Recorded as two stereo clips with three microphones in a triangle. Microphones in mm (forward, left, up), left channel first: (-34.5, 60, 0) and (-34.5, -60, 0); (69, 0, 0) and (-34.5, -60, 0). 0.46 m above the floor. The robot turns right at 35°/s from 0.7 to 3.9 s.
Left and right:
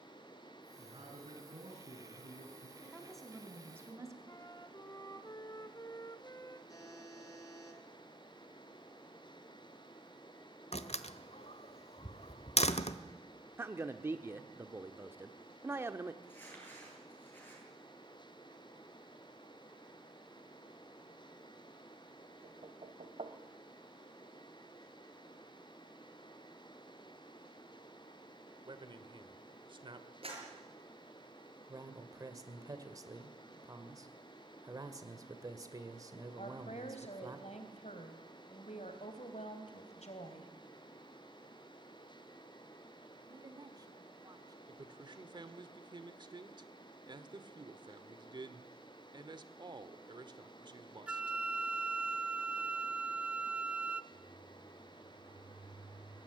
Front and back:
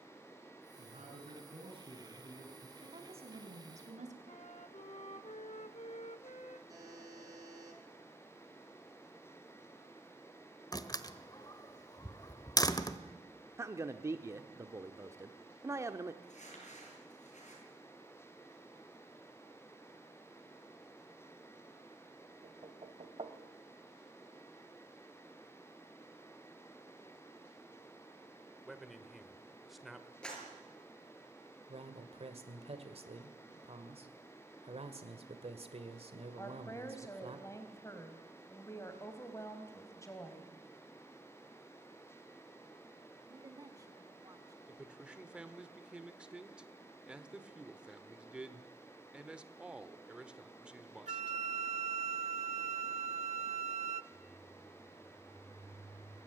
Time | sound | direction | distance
0.8 | a man speaking | 140° right | 5 m
2.8 | a woman speaking | 165° left | 4 m
4.3 | a flute | 35° left | 1.1 m
6.7 | a buzzer | 150° left | 6 m
10.7 | a door slam | 85° left | 1.1 m
13.6 | a man speaking | 130° right | 0.9 m
16.2 | crumpling | 15° left | 9 m
22.4 | knocking | 115° right | 2 m
28.6 | a man speaking | 60° right | 1.8 m
30.2 | a clap | 55° right | 6 m
31.7 | a man speaking | 145° right | 2 m
36.4 | a woman speaking | 95° left | 3.5 m
43.3 | a woman speaking | 115° right | 1.6 m
44.7 | a man speaking | 75° right | 1.4 m
51.1 | a flute | 170° right | 0.6 m
54.1 | a bird | 35° right | 9.5 m